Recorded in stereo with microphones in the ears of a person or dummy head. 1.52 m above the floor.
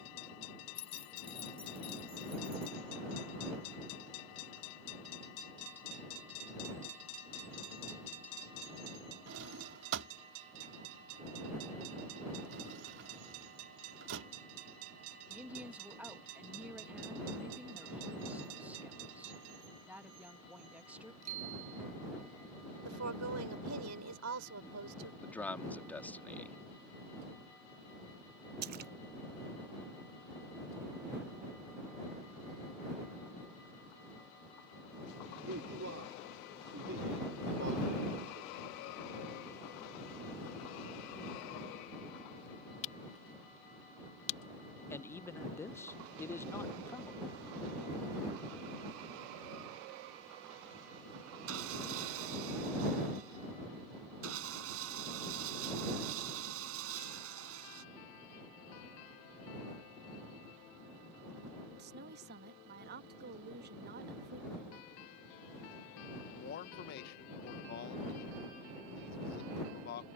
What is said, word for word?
The Indians were out and near at hand, reaping their first scalps. That of young Poindexter. The foregoing opinion is also opposed to the dramas of destiny. And even at this, it is not infallible. Snowy summit by an optical illusion not unfrequent. More information or volunteer. Please visit Provocateur.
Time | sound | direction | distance
0.8 | keys jangling | 30° left (ahead or behind) | ?
9.3 | a drawer | 65° right (ahead or behind) | ?
15.3 | a woman speaking | 10° right (ahead or behind) | ?
21.2 | a bicycle bell | 45° right (ahead or behind) | ?
22.9 | a woman speaking | 85° right | ?
25.2 | a man speaking | 10° left (ahead or behind) | ?
28.6 | a splash | 45° right (ahead or behind) | ?
35.5 | a man speaking | 65° right (ahead or behind) | ?
42.8 | a camera shutter | 35° left (ahead or behind) | ?
44.9 | a man speaking | 15° left (ahead or behind) | ?
51.5 | sawing | 80° right | ?
61.7 | a woman speaking | 50° right (ahead or behind) | ?
66.3 | a man speaking | 55° left (ahead or behind) | ?